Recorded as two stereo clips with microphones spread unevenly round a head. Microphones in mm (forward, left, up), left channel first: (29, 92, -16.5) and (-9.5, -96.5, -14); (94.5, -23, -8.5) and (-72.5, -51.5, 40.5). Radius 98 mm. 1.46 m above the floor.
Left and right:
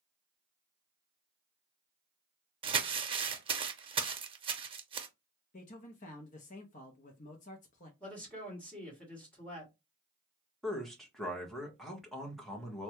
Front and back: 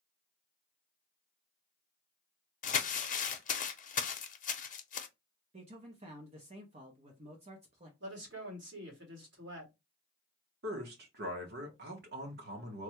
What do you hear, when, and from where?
2.6 s crumpling: 40° right, 0.6 m
5.5 s a man speaking: 125° left, 0.5 m
8.0 s a man speaking: 165° left, 2.0 m
10.6 s a man speaking: 170° left, 0.9 m